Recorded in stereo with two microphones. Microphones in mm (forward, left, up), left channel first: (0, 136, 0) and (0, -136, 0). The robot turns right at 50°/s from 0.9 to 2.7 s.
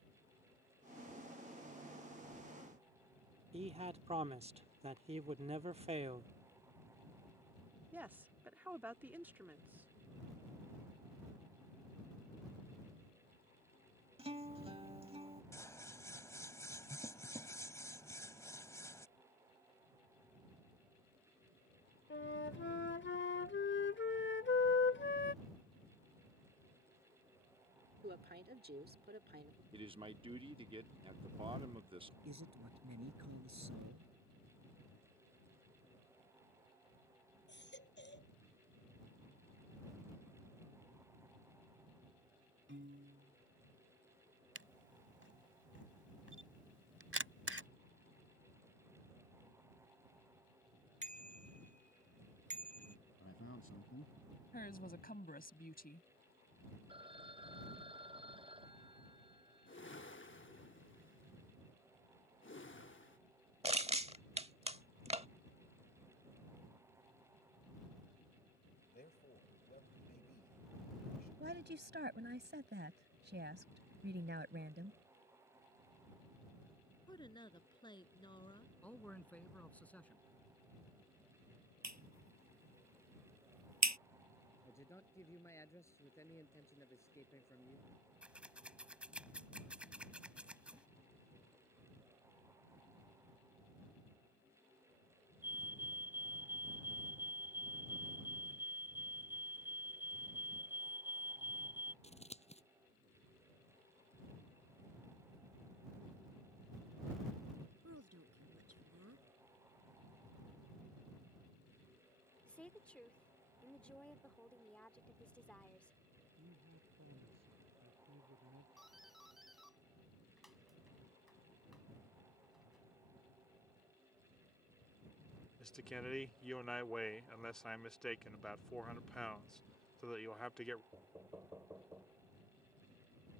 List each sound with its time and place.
3.5 s a man speaking: 25° right (ahead or behind)
7.9 s a woman speaking: 5° right (ahead or behind)
14.2 s a guitar: 20° right (ahead or behind)
15.5 s scissors: 10° left (ahead or behind)
22.1 s a flute: 45° left (ahead or behind)
28.0 s a woman speaking: 35° right (ahead or behind)
29.7 s a man speaking: 20° right (ahead or behind)
32.2 s a man speaking: 80° right
37.5 s a baby crying: 40° left (ahead or behind)
42.7 s a piano: 45° right (ahead or behind)
44.5 s a camera shutter: 50° right (ahead or behind)
51.0 s a bicycle bell: 25° right (ahead or behind)
53.2 s a man speaking: 55° left (ahead or behind)
54.5 s a woman speaking: 35° left (ahead or behind)
56.9 s a phone ringing: 20° right (ahead or behind)
59.7 s a whoosh: 45° left (ahead or behind)
63.6 s crushing: 25° right (ahead or behind)
68.9 s a man speaking: 35° left (ahead or behind)
71.4 s a woman speaking: 40° right (ahead or behind)
77.1 s a woman speaking: 15° left (ahead or behind)
78.8 s a man speaking: 5° left (ahead or behind)
81.8 s a clap: 75° right (ahead or behind)
84.6 s a man speaking: 10° left (ahead or behind)
88.2 s scissors: 5° right (ahead or behind)
95.4 s a fire alarm: 15° left (ahead or behind)
102.0 s scissors: 25° left (ahead or behind)
107.8 s a woman speaking: 60° right (ahead or behind)
112.5 s a woman speaking: 5° left (ahead or behind)
116.4 s a man speaking: 70° right (ahead or behind)
118.8 s a doorbell: centre (ahead or behind)
125.6 s a man speaking: centre (ahead or behind)
130.9 s knocking: 10° right (ahead or behind)